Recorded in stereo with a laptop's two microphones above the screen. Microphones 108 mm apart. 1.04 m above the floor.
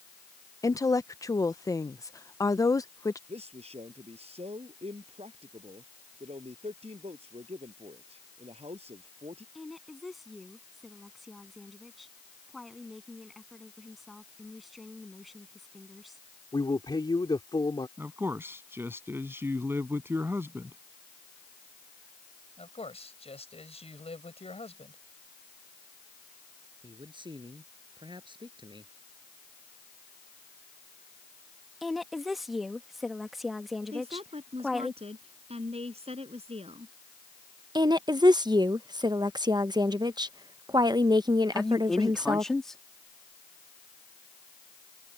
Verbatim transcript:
Intellectual things are those which... This was shown to be so impracticable that only thirteen votes were given for it, in a house of forty... And is this you, said Alexei Alexandrovich, quietly making an effort over himself and restraining the motion of his fingers. We will pay you the full money. Of course, just as you live with your husband. Of course, just as you live with your husband. He would see me, perhaps speak to me. And is this you, said Alexei Alexandrovich, they said what was quietly... wanted, and they said it was zeal. And is this you, said Alexei Alexandrovich, quietly making an Have effort over himself. Conscience?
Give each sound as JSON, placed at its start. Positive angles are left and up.
{"t": 0.6, "sound": "a woman speaking", "side_deg": 35}
{"t": 3.3, "sound": "a man speaking", "side_deg": -80}
{"t": 9.6, "sound": "a woman speaking", "side_deg": 0}
{"t": 16.5, "sound": "a man speaking", "side_deg": 45}
{"t": 18.0, "sound": "a man speaking", "side_deg": -20}
{"t": 22.6, "sound": "a man speaking", "side_deg": 85}
{"t": 26.8, "sound": "a man speaking", "side_deg": -50}
{"t": 31.8, "sound": "a woman speaking", "side_deg": 0}
{"t": 33.9, "sound": "a woman speaking", "side_deg": -75}
{"t": 37.8, "sound": "a woman speaking", "side_deg": -40}
{"t": 41.5, "sound": "a man speaking", "side_deg": 5}